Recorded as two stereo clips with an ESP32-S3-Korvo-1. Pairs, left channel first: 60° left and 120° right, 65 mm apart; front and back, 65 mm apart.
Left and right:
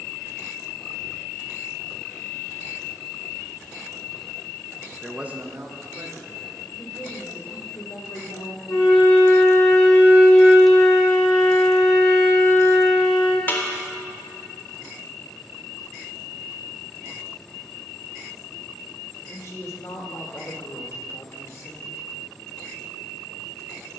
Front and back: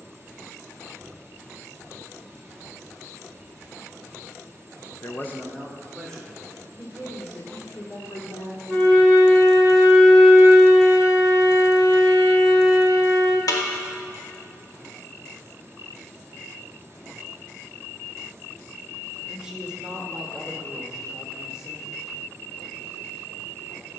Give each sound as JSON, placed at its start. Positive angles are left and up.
{"t": 5.0, "sound": "a man speaking", "azimuth_deg": -20, "distance_m": 0.5}
{"t": 6.8, "sound": "a woman speaking", "azimuth_deg": 45, "distance_m": 1.9}
{"t": 8.7, "sound": "a flute", "azimuth_deg": 85, "distance_m": 1.7}
{"t": 13.5, "sound": "a snare drum", "azimuth_deg": 5, "distance_m": 1.0}
{"t": 19.3, "sound": "a woman speaking", "azimuth_deg": 100, "distance_m": 1.2}